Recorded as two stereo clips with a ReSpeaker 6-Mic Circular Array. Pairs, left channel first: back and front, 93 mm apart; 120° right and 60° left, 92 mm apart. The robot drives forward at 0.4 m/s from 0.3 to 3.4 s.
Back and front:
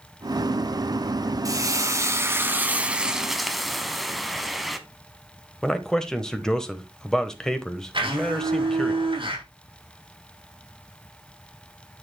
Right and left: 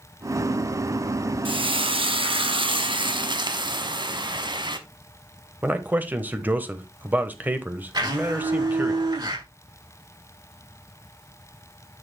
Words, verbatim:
When I questioned Sir Joseph about his papers, his manner seemed curious.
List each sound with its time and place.
1.4 s frying: 50° left, 1.2 m; by 4.8 s 90° left, 1.0 m
5.6 s a man speaking: 105° left, 1.0 m
7.9 s a blender: 25° left, 5.5 m